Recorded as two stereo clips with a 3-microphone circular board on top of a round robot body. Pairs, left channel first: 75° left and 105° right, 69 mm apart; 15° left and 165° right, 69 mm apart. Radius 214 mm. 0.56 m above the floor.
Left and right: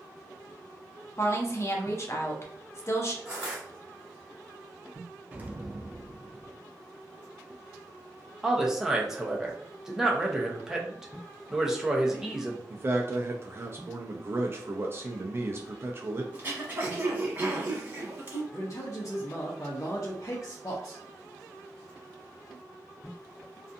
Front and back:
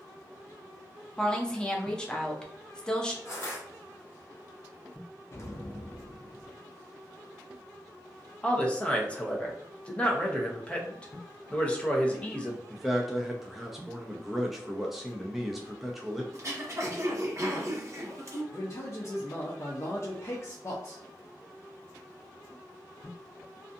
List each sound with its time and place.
1.2 s a woman speaking: 90° left, 0.8 m
3.2 s crushing: 30° right, 1.2 m
5.3 s an explosion: 35° right, 0.5 m
8.4 s a woman speaking: 30° right, 0.9 m
12.7 s a man speaking: 80° right, 0.7 m
16.3 s throat clearing: 150° right, 1.4 m
18.5 s a man speaking: 45° left, 0.8 m